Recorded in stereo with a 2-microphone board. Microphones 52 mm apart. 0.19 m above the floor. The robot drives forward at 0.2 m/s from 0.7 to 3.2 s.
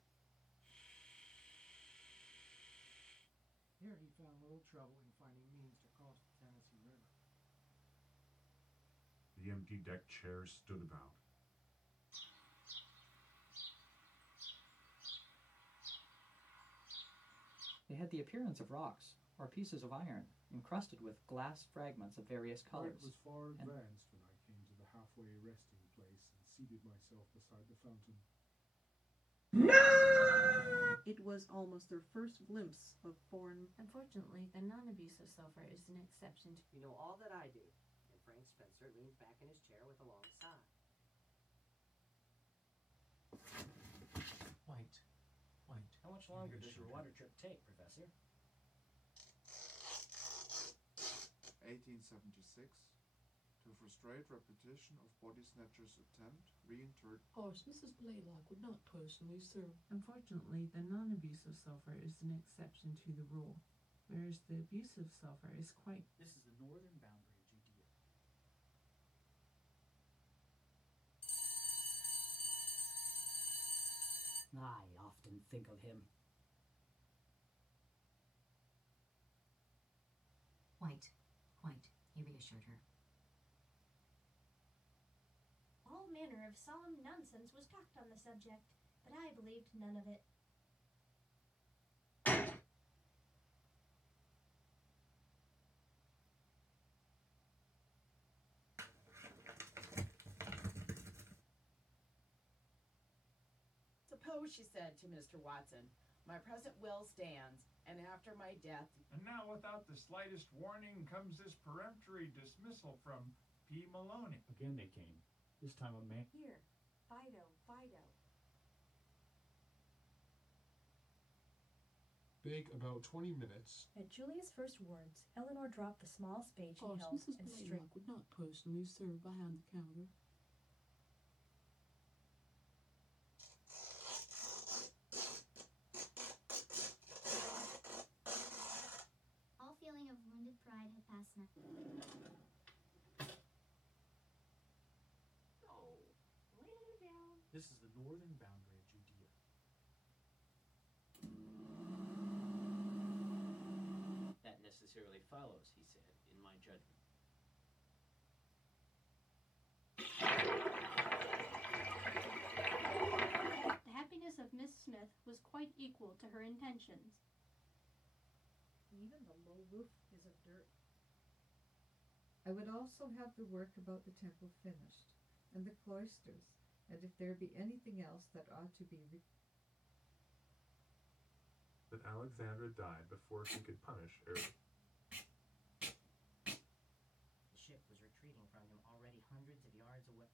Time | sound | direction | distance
3.8 | a man speaking | 35° right (ahead or behind) | 1.3 m
9.4 | a man speaking | 5° right (ahead or behind) | 2 m
12.1 | a bird | 30° right (ahead or behind) | 1.9 m
17.9 | a man speaking | 15° right (ahead or behind) | 1.0 m
22.7 | a man speaking | 20° right (ahead or behind) | 1.7 m
29.5 | a scream | 15° right (ahead or behind) | 1.3 m
31.1 | a woman speaking | 15° right (ahead or behind) | 1.7 m
33.8 | a woman speaking | centre (ahead or behind) | 1.3 m
36.7 | a man speaking | 30° right (ahead or behind) | 1.5 m
40.2 | a clink | 50° left (ahead or behind) | 0.9 m
43.3 | scissors | 30° left (ahead or behind) | 1.7 m
44.7 | a woman speaking | 5° right (ahead or behind) | 2 m
46.0 | a man speaking | 30° left (ahead or behind) | 1.7 m
49.2 | tearing paper | 25° left (ahead or behind) | 0.9 m
51.6 | a man speaking | 10° right (ahead or behind) | 1.2 m
57.3 | a woman speaking | 25° left (ahead or behind) | 1.4 m
59.9 | a woman speaking | 15° right (ahead or behind) | 2 m
66.2 | a man speaking | 30° left (ahead or behind) | 1.1 m
71.2 | a bell | 25° left (ahead or behind) | 1.6 m
74.5 | a man speaking | 5° left (ahead or behind) | 1.3 m
80.8 | a woman speaking | 10° right (ahead or behind) | 2.5 m
85.8 | a woman speaking | 10° right (ahead or behind) | 2 m
92.2 | a gunshot | 30° left (ahead or behind) | 0.6 m
98.8 | crumpling | 60° right (ahead or behind) | 0.8 m
104.1 | a woman speaking | 5° left (ahead or behind) | 1.6 m
109.1 | a man speaking | 30° left (ahead or behind) | 1.5 m
114.5 | a man speaking | 15° left (ahead or behind) | 1.6 m
116.3 | a woman speaking | 20° left (ahead or behind) | 1.0 m
122.4 | a man speaking | 25° left (ahead or behind) | 1.2 m
124.0 | a woman speaking | 5° left (ahead or behind) | 1.1 m
126.8 | a woman speaking | 10° left (ahead or behind) | 1.1 m
133.4 | tearing paper | 35° right (ahead or behind) | 1.5 m
139.6 | a woman speaking | 5° left (ahead or behind) | 1.5 m
141.6 | a drawer | 25° left (ahead or behind) | 1.0 m
145.6 | a woman speaking | 10° right (ahead or behind) | 1.9 m
147.5 | a man speaking | 10° left (ahead or behind) | 1.2 m
151.1 | a microwave | 20° right (ahead or behind) | 0.9 m
154.4 | a man speaking | 15° left (ahead or behind) | 1.0 m
160.0 | a toilet flushing | 25° left (ahead or behind) | 0.7 m
163.8 | a woman speaking | 20° left (ahead or behind) | 1.2 m
168.9 | a woman speaking | 25° right (ahead or behind) | 1.7 m
172.4 | a woman speaking | 35° right (ahead or behind) | 1.9 m
181.9 | a man speaking | 10° right (ahead or behind) | 1.8 m
183.4 | tape being pulled | 20° right (ahead or behind) | 1.3 m
187.5 | a man speaking | 10° left (ahead or behind) | 1.4 m